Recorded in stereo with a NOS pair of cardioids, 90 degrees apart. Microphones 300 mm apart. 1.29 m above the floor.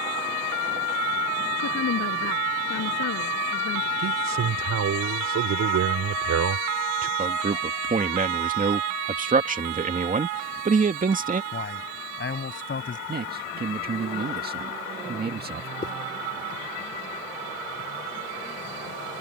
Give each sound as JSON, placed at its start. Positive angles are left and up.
{"t": 1.6, "sound": "a woman speaking", "azimuth_deg": 60}
{"t": 4.0, "sound": "a man speaking", "azimuth_deg": -55}
{"t": 7.2, "sound": "a man speaking", "azimuth_deg": -25}
{"t": 11.5, "sound": "a man speaking", "azimuth_deg": 40}
{"t": 13.1, "sound": "a man speaking", "azimuth_deg": -30}
{"t": 15.8, "sound": "a zipper", "azimuth_deg": 25}